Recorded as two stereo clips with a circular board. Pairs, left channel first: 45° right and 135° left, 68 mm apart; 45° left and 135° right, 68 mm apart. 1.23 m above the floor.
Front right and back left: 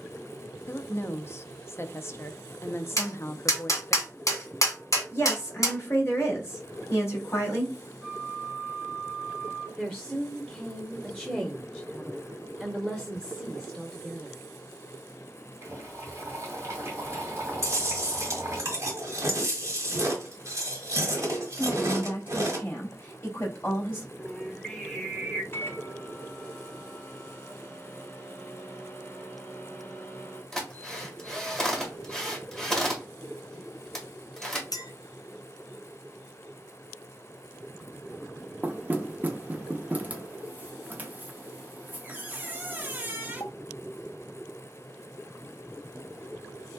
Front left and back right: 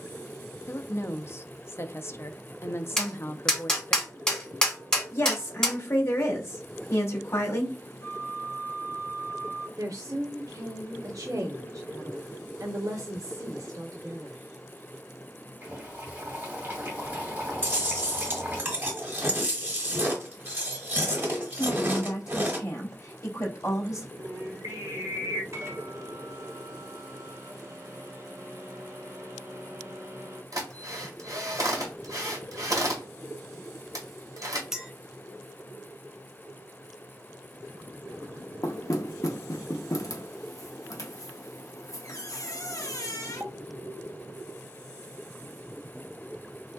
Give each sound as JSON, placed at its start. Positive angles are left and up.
{"t": 0.7, "sound": "a woman speaking", "azimuth_deg": 0, "distance_m": 0.6}
{"t": 3.0, "sound": "tapping", "azimuth_deg": -30, "distance_m": 1.8}
{"t": 5.1, "sound": "a woman speaking", "azimuth_deg": 0, "distance_m": 2.0}
{"t": 8.0, "sound": "a flute", "azimuth_deg": 60, "distance_m": 0.6}
{"t": 9.8, "sound": "a woman speaking", "azimuth_deg": -145, "distance_m": 1.9}
{"t": 15.6, "sound": "boiling", "azimuth_deg": 175, "distance_m": 2.5}
{"t": 17.6, "sound": "chewing", "azimuth_deg": 175, "distance_m": 2.0}
{"t": 21.6, "sound": "a woman speaking", "azimuth_deg": 5, "distance_m": 2.5}
{"t": 24.1, "sound": "singing", "azimuth_deg": -130, "distance_m": 1.5}
{"t": 25.5, "sound": "a microwave", "azimuth_deg": -100, "distance_m": 1.1}
{"t": 30.5, "sound": "a drill", "azimuth_deg": -130, "distance_m": 1.7}
{"t": 34.7, "sound": "a clink", "azimuth_deg": -50, "distance_m": 0.6}
{"t": 38.6, "sound": "knocking", "azimuth_deg": 75, "distance_m": 0.7}
{"t": 43.4, "sound": "a pop", "azimuth_deg": -65, "distance_m": 0.9}